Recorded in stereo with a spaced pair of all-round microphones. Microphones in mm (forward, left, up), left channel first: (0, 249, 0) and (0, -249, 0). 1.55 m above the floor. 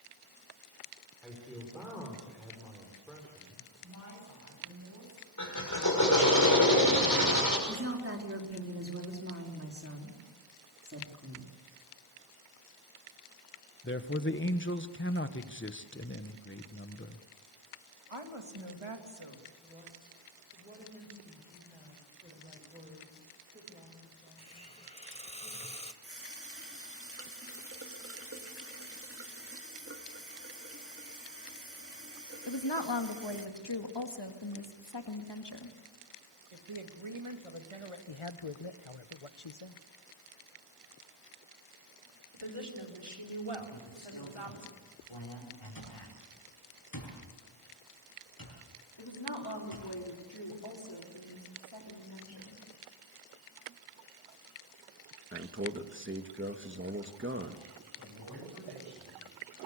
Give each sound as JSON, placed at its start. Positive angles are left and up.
{"t": 1.2, "sound": "a man speaking", "side_deg": 0, "distance_m": 5.0}
{"t": 3.8, "sound": "a woman speaking", "side_deg": -35, "distance_m": 9.5}
{"t": 5.4, "sound": "a drill", "side_deg": 40, "distance_m": 6.0}
{"t": 7.7, "sound": "a woman speaking", "side_deg": -25, "distance_m": 3.5}
{"t": 13.8, "sound": "a man speaking", "side_deg": 25, "distance_m": 1.3}
{"t": 18.1, "sound": "a woman speaking", "side_deg": -70, "distance_m": 3.0}
{"t": 19.6, "sound": "a woman speaking", "side_deg": -15, "distance_m": 6.5}
{"t": 24.4, "sound": "a hiss", "side_deg": 10, "distance_m": 1.4}
{"t": 26.0, "sound": "a running tap", "side_deg": -25, "distance_m": 1.5}
{"t": 32.5, "sound": "a woman speaking", "side_deg": 55, "distance_m": 2.0}
{"t": 36.5, "sound": "a man speaking", "side_deg": -75, "distance_m": 2.5}
{"t": 38.1, "sound": "a man speaking", "side_deg": 75, "distance_m": 1.2}
{"t": 42.3, "sound": "a woman speaking", "side_deg": -85, "distance_m": 4.0}
{"t": 43.7, "sound": "a man speaking", "side_deg": 60, "distance_m": 4.5}
{"t": 45.8, "sound": "an alarm clock", "side_deg": 40, "distance_m": 7.5}
{"t": 49.0, "sound": "a woman speaking", "side_deg": 55, "distance_m": 4.5}
{"t": 55.3, "sound": "a man speaking", "side_deg": -25, "distance_m": 1.7}
{"t": 58.0, "sound": "a man speaking", "side_deg": -50, "distance_m": 9.0}